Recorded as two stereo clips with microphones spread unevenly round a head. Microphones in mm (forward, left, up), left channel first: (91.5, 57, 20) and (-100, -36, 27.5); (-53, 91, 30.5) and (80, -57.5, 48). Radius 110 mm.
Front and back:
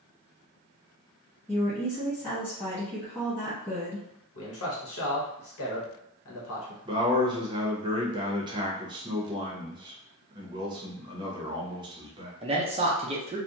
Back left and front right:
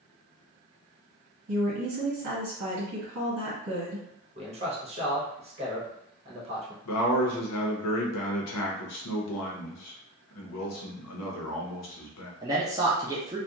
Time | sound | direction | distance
1.5 | a woman speaking | 55° right | 1.2 m
4.3 | a man speaking | 5° left | 0.9 m
6.8 | a man speaking | 135° left | 0.7 m
12.4 | a man speaking | 110° right | 0.5 m